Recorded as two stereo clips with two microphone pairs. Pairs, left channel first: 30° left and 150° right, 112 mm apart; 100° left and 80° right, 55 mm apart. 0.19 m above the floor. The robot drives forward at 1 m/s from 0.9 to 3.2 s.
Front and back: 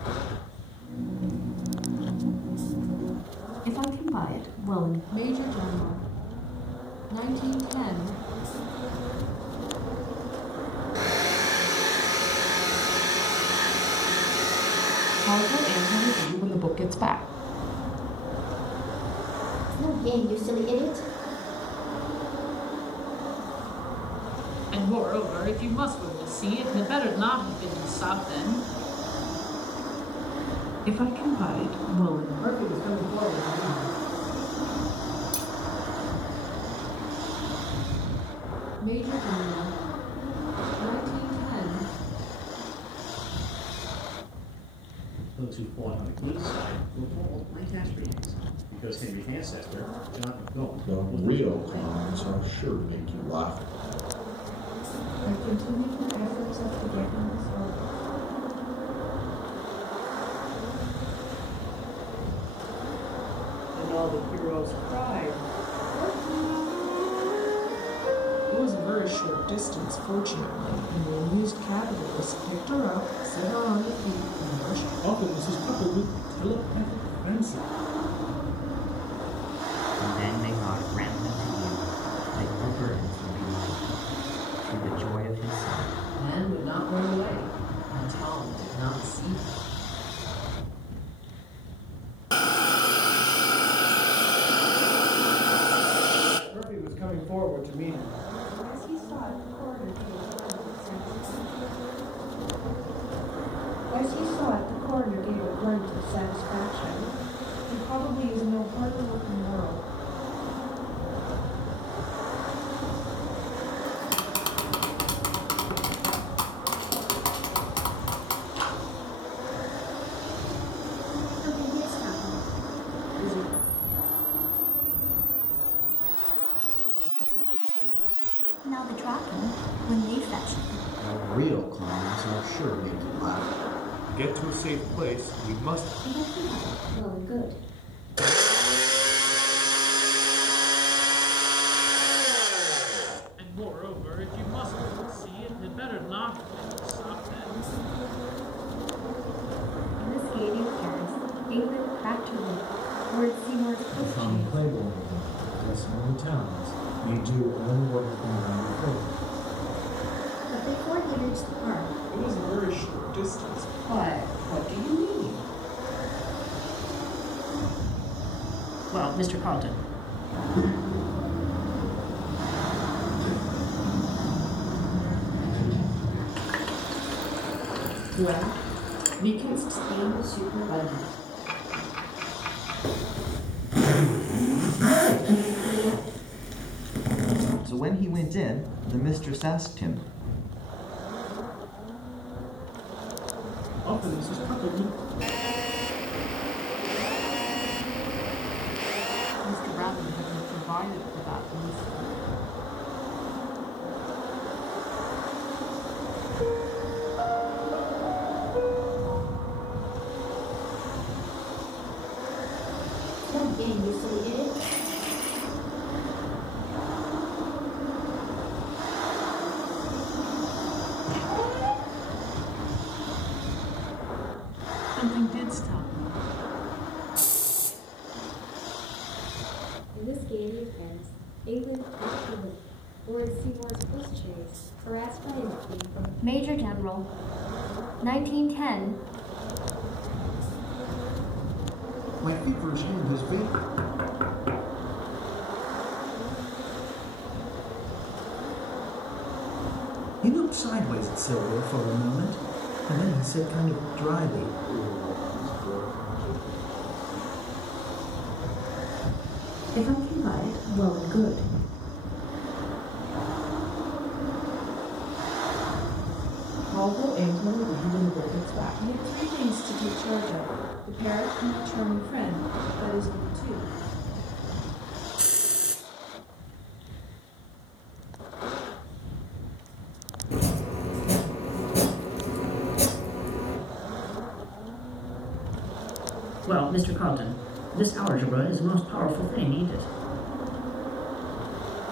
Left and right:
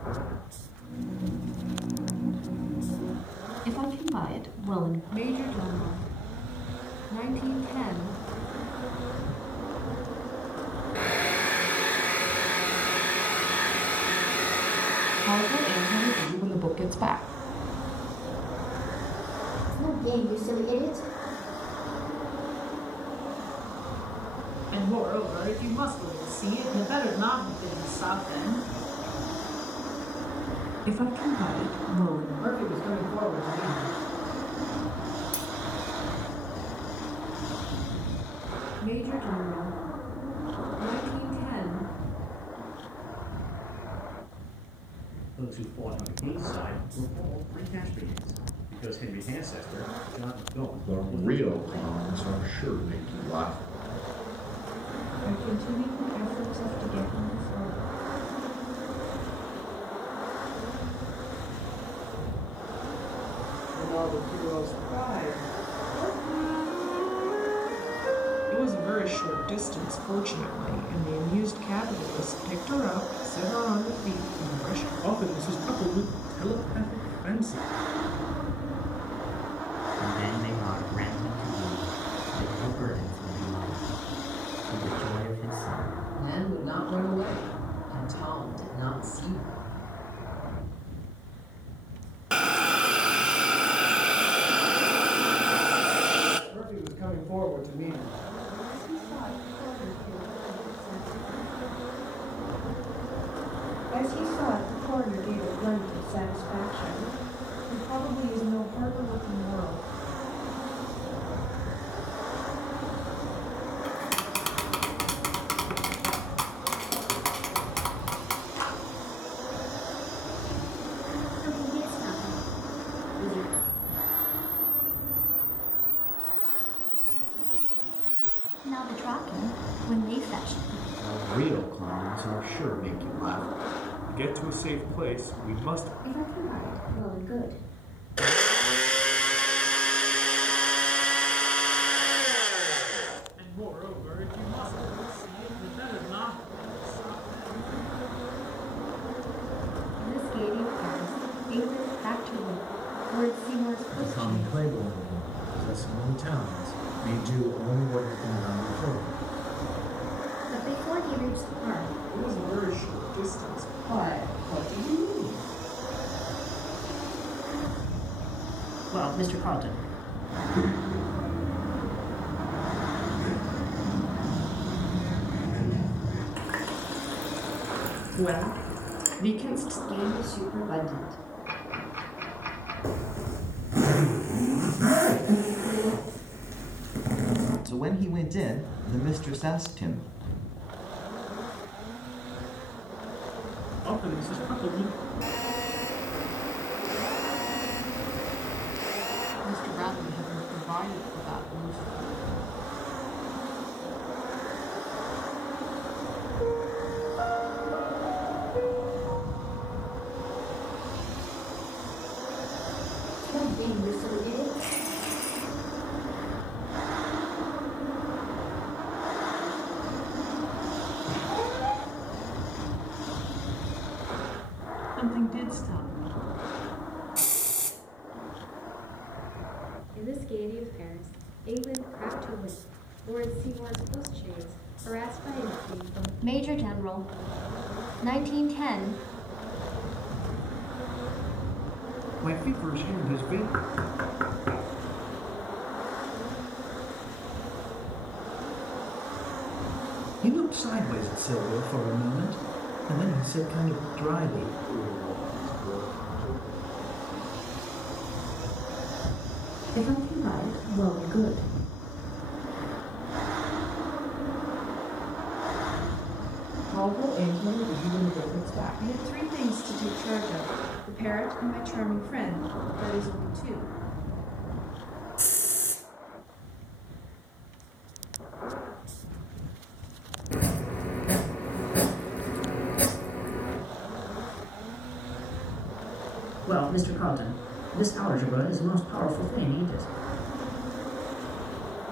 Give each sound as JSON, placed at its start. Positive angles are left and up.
{"t": 3.6, "sound": "a woman speaking", "azimuth_deg": -15, "distance_m": 1.6}
{"t": 5.1, "sound": "a woman speaking", "azimuth_deg": 55, "distance_m": 1.7}
{"t": 10.9, "sound": "a hair dryer", "azimuth_deg": 155, "distance_m": 1.6}
{"t": 15.3, "sound": "a woman speaking", "azimuth_deg": -45, "distance_m": 1.1}
{"t": 19.7, "sound": "a woman speaking", "azimuth_deg": 110, "distance_m": 4.5}
{"t": 24.7, "sound": "a woman speaking", "azimuth_deg": -70, "distance_m": 2.5}
{"t": 30.9, "sound": "a woman speaking", "azimuth_deg": -75, "distance_m": 1.6}
{"t": 32.4, "sound": "a man speaking", "azimuth_deg": -20, "distance_m": 2.5}
{"t": 35.3, "sound": "cutlery clinking", "azimuth_deg": 160, "distance_m": 5.0}
{"t": 38.8, "sound": "a woman speaking", "azimuth_deg": 70, "distance_m": 1.8}
{"t": 45.4, "sound": "a man speaking", "azimuth_deg": 80, "distance_m": 2.5}
{"t": 50.9, "sound": "a man speaking", "azimuth_deg": -145, "distance_m": 2.0}
{"t": 55.2, "sound": "a woman speaking", "azimuth_deg": -25, "distance_m": 4.5}
{"t": 63.8, "sound": "a woman speaking", "azimuth_deg": 100, "distance_m": 3.5}
{"t": 66.2, "sound": "a flute", "azimuth_deg": -160, "distance_m": 1.5}
{"t": 68.5, "sound": "a woman speaking", "azimuth_deg": 30, "distance_m": 1.6}
{"t": 75.0, "sound": "a man speaking", "azimuth_deg": 20, "distance_m": 2.5}
{"t": 80.0, "sound": "a man speaking", "azimuth_deg": 100, "distance_m": 1.7}
{"t": 86.2, "sound": "a woman speaking", "azimuth_deg": 100, "distance_m": 5.5}
{"t": 92.3, "sound": "a hiss", "azimuth_deg": -15, "distance_m": 0.5}
{"t": 96.5, "sound": "a man speaking", "azimuth_deg": -80, "distance_m": 3.0}
{"t": 98.6, "sound": "a woman speaking", "azimuth_deg": 100, "distance_m": 5.5}
{"t": 103.9, "sound": "a woman speaking", "azimuth_deg": 165, "distance_m": 5.0}
{"t": 107.7, "sound": "a woman speaking", "azimuth_deg": 105, "distance_m": 5.5}
{"t": 113.8, "sound": "tapping", "azimuth_deg": 15, "distance_m": 0.7}
{"t": 118.6, "sound": "a clap", "azimuth_deg": 70, "distance_m": 3.0}
{"t": 121.4, "sound": "a woman speaking", "azimuth_deg": 150, "distance_m": 2.0}
{"t": 123.5, "sound": "a camera shutter", "azimuth_deg": 0, "distance_m": 1.8}
{"t": 128.6, "sound": "a woman speaking", "azimuth_deg": 70, "distance_m": 1.2}
{"t": 131.0, "sound": "a man speaking", "azimuth_deg": -120, "distance_m": 1.9}
{"t": 134.1, "sound": "a man speaking", "azimuth_deg": -85, "distance_m": 1.3}
{"t": 136.0, "sound": "a woman speaking", "azimuth_deg": 75, "distance_m": 4.0}
{"t": 138.2, "sound": "a blender", "azimuth_deg": 165, "distance_m": 0.8}
{"t": 143.4, "sound": "a woman speaking", "azimuth_deg": -55, "distance_m": 2.0}
{"t": 150.0, "sound": "a woman speaking", "azimuth_deg": 80, "distance_m": 1.5}
{"t": 153.9, "sound": "a man speaking", "azimuth_deg": 5, "distance_m": 2.5}
{"t": 160.5, "sound": "a woman speaking", "azimuth_deg": -25, "distance_m": 3.0}
{"t": 162.1, "sound": "a woman speaking", "azimuth_deg": -65, "distance_m": 4.5}
{"t": 163.9, "sound": "a woman speaking", "azimuth_deg": -75, "distance_m": 4.5}
{"t": 168.9, "sound": "a man speaking", "azimuth_deg": 105, "distance_m": 1.4}
{"t": 170.3, "sound": "a child speaking", "azimuth_deg": 70, "distance_m": 2.0}
{"t": 176.4, "sound": "a running tap", "azimuth_deg": -50, "distance_m": 1.3}
{"t": 178.2, "sound": "a woman speaking", "azimuth_deg": 175, "distance_m": 3.0}
{"t": 179.9, "sound": "a woman speaking", "azimuth_deg": 10, "distance_m": 2.5}
{"t": 181.5, "sound": "ticking", "azimuth_deg": -70, "distance_m": 2.5}
{"t": 182.8, "sound": "a zipper", "azimuth_deg": -55, "distance_m": 3.0}
{"t": 187.7, "sound": "a man speaking", "azimuth_deg": -35, "distance_m": 1.1}
{"t": 193.8, "sound": "a man speaking", "azimuth_deg": 165, "distance_m": 2.0}
{"t": 195.2, "sound": "a phone buzzing", "azimuth_deg": 115, "distance_m": 1.4}
{"t": 199.4, "sound": "a woman speaking", "azimuth_deg": -20, "distance_m": 1.1}
{"t": 206.4, "sound": "a piano", "azimuth_deg": 130, "distance_m": 3.5}
{"t": 213.2, "sound": "a woman speaking", "azimuth_deg": 105, "distance_m": 5.5}
{"t": 214.6, "sound": "keys jangling", "azimuth_deg": 130, "distance_m": 4.5}
{"t": 221.1, "sound": "a squeak", "azimuth_deg": 140, "distance_m": 3.5}
{"t": 225.0, "sound": "a woman speaking", "azimuth_deg": 115, "distance_m": 1.4}
{"t": 227.2, "sound": "a hiss", "azimuth_deg": 20, "distance_m": 1.2}
{"t": 229.9, "sound": "a woman speaking", "azimuth_deg": -5, "distance_m": 2.5}
{"t": 236.2, "sound": "a woman speaking", "azimuth_deg": 65, "distance_m": 1.3}
{"t": 242.2, "sound": "a man speaking", "azimuth_deg": -120, "distance_m": 1.8}
{"t": 243.5, "sound": "knocking", "azimuth_deg": -135, "distance_m": 1.7}
{"t": 250.2, "sound": "a man speaking", "azimuth_deg": -30, "distance_m": 1.9}
{"t": 254.7, "sound": "a man speaking", "azimuth_deg": 5, "distance_m": 3.0}
{"t": 259.8, "sound": "a woman speaking", "azimuth_deg": 90, "distance_m": 2.5}
{"t": 266.7, "sound": "a woman speaking", "azimuth_deg": 100, "distance_m": 2.5}
{"t": 268.8, "sound": "a woman speaking", "azimuth_deg": 170, "distance_m": 3.5}
{"t": 275.2, "sound": "a hiss", "azimuth_deg": 130, "distance_m": 1.0}
{"t": 280.3, "sound": "chopping", "azimuth_deg": 40, "distance_m": 2.0}
{"t": 286.5, "sound": "a man speaking", "azimuth_deg": 100, "distance_m": 2.0}